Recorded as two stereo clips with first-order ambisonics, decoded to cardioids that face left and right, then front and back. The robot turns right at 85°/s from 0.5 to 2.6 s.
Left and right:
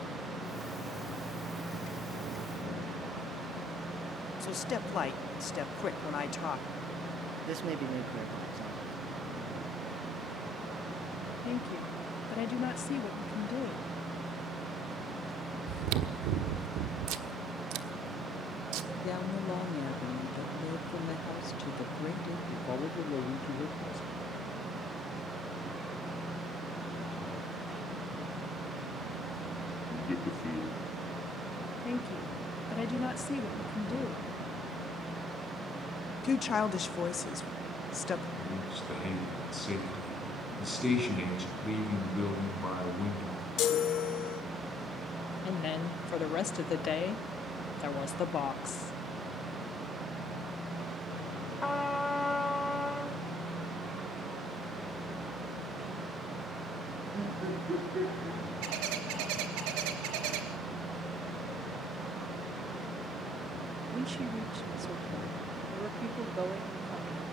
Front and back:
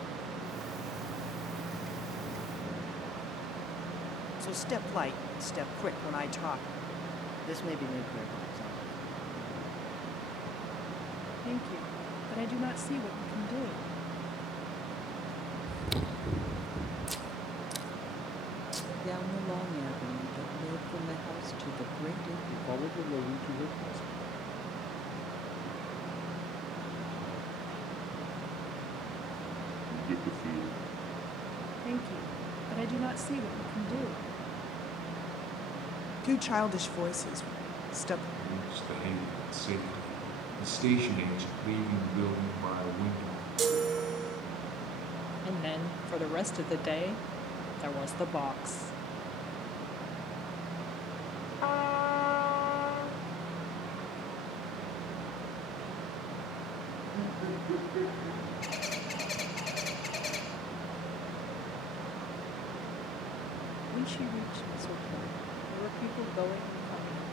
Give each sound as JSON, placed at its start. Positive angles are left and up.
{"t": 4.4, "sound": "a man speaking", "azimuth_deg": 50, "distance_m": 0.7}
{"t": 7.5, "sound": "a man speaking", "azimuth_deg": -85, "distance_m": 0.8}
{"t": 11.4, "sound": "a woman speaking", "azimuth_deg": 70, "distance_m": 0.6}
{"t": 15.7, "sound": "chewing", "azimuth_deg": -100, "distance_m": 1.3}
{"t": 19.0, "sound": "a woman speaking", "azimuth_deg": 100, "distance_m": 0.7}
{"t": 22.5, "sound": "a man speaking", "azimuth_deg": 45, "distance_m": 0.6}
{"t": 29.9, "sound": "a man speaking", "azimuth_deg": 160, "distance_m": 1.0}
{"t": 31.8, "sound": "a woman speaking", "azimuth_deg": 135, "distance_m": 0.9}
{"t": 36.2, "sound": "a woman speaking", "azimuth_deg": 50, "distance_m": 0.6}
{"t": 38.4, "sound": "a man speaking", "azimuth_deg": 175, "distance_m": 6.0}
{"t": 43.6, "sound": "a chime", "azimuth_deg": 125, "distance_m": 1.3}
{"t": 45.4, "sound": "a woman speaking", "azimuth_deg": 75, "distance_m": 0.8}
{"t": 51.6, "sound": "a trumpet", "azimuth_deg": 10, "distance_m": 1.2}
{"t": 57.1, "sound": "laughter", "azimuth_deg": -160, "distance_m": 8.5}
{"t": 58.6, "sound": "a bird", "azimuth_deg": -70, "distance_m": 3.0}
{"t": 63.9, "sound": "a woman speaking", "azimuth_deg": -20, "distance_m": 0.9}